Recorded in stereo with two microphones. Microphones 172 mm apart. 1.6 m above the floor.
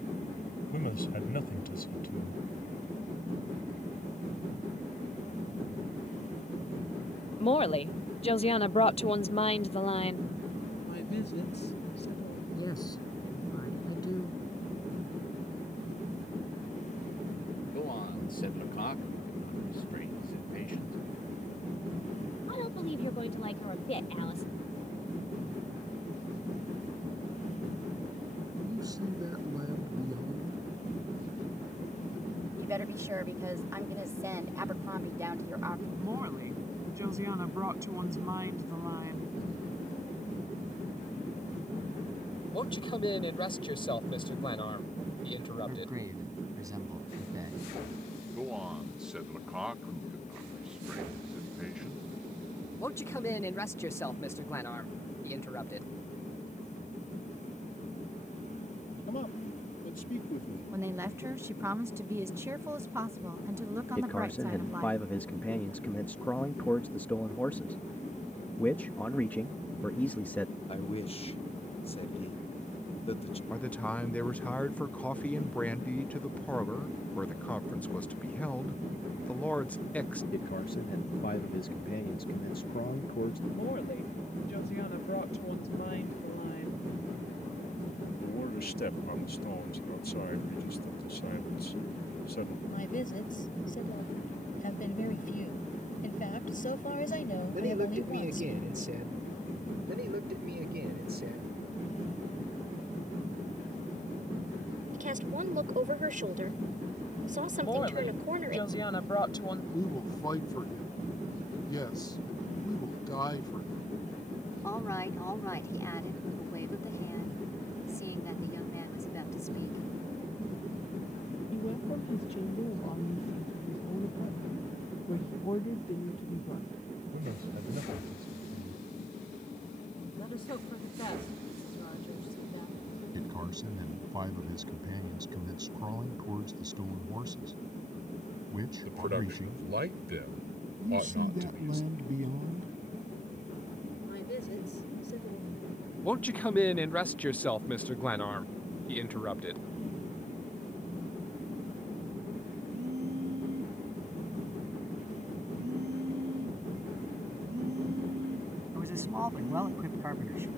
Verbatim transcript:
Wemyss had nothing to see to. Morley, Josiana brought to one's mind the line, "My visits." Yes, I, I do. Go on, said Lecoq, strains impatient. I don't believe you're going to like her a bit, Alice. You see that land beyond? You better be sure, because I'm going to send Abercrombie down to your office. Morley, Josiana brought to one's mind the line, "Won't you come in and rest yourself, Mister Glenarm?" he interrupted. Her grade resembled a bed. Go on, said Lecoq, who could not restrain his impatience. "Won't you come in and rest yourself, Mister Glenarm?" he interrupted. "Come up and speak with me." When they left her, she promised to be as cheerful as possible and to look on Kit the bright Carson side of life. and five of his companions commenced crawling towards the stolen horses, which, on reaching, were easily set. "I wish," said he, that the by the time they retired for coffee and brandy to the parlor where the conference was to be held, the Lord's ex Kit Carson and five of his companions commenced crawling towards the Morley. Josiana brought to one's mind the line, "There were a step on the stones outside reduced into silence. Suddenly, my visits," said Logan, "have been very few. In fact, so far as I know, then he looked at me again and said, Then he looked at me again and said, He cast one look over her shoulder, saw something Morley. turn a corner. Josiana brought to one. "We will fight for him. Yes, we will die for him." "All right, all right," he added with a wave of the hand, seeing that the young man was about to speak. He went from his chamber of omniscience to his own apartment, where he ordered dinner to be brought. Wemyss had nothing to say. "Let us hope for the best, Missus Rogers," said Beth. Kit Carson and five of his companions commenced crawling towards the stolen horses, which, the on reaching, light then, you ought see not that to be land beyond? "My visits," said the woman. "Won't you come in and rest yourself, Mister Glenarm?" he interrupted. There was a small but well-equipped carpenter shop.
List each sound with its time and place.
0.7 s a man speaking: 60° left (ahead or behind)
7.4 s a woman speaking: 35° left (ahead or behind)
10.8 s a woman speaking: 80° left
12.5 s a woman speaking: 25° left (ahead or behind)
17.7 s a man speaking: 55° left (ahead or behind)
22.5 s a woman speaking: 35° left (ahead or behind)
28.6 s a man speaking: 20° right (ahead or behind)
32.6 s a woman speaking: 15° right (ahead or behind)
36.0 s a woman speaking: 15° right (ahead or behind)
42.5 s a man speaking: 30° left (ahead or behind)
45.7 s a man speaking: 20° right (ahead or behind)
48.4 s a man speaking: 5° right (ahead or behind)
52.8 s a man speaking: 15° left (ahead or behind)
59.1 s a man speaking: 55° left (ahead or behind)
60.7 s a woman speaking: 15° right (ahead or behind)
64.0 s a man speaking: 10° left (ahead or behind)
70.7 s a man speaking: 35° left (ahead or behind)
73.5 s a man speaking: 10° left (ahead or behind)
80.3 s a man speaking: 60° left (ahead or behind)
83.5 s a woman speaking: 70° left (ahead or behind)
88.2 s a man speaking: 65° left (ahead or behind)
92.7 s a woman speaking: 50° left (ahead or behind)
97.5 s a man speaking: 50° right (ahead or behind)
99.9 s a man speaking: 70° right (ahead or behind)
104.9 s a woman speaking: 50° right (ahead or behind)
107.6 s a woman speaking: 25° left (ahead or behind)
109.7 s a man speaking: 20° left (ahead or behind)
114.6 s a woman speaking: 15° left (ahead or behind)
121.5 s a woman speaking: 35° left (ahead or behind)
127.1 s a man speaking: 65° right (ahead or behind)
130.2 s a woman speaking: 30° left (ahead or behind)
133.1 s a man speaking: 25° right (ahead or behind)
138.8 s a man speaking: 80° right
140.8 s a man speaking: 45° right (ahead or behind)
144.0 s a woman speaking: 90° left
146.0 s a man speaking: 10° left (ahead or behind)
152.7 s a phone buzzing: 80° right
158.7 s a man speaking: 15° right (ahead or behind)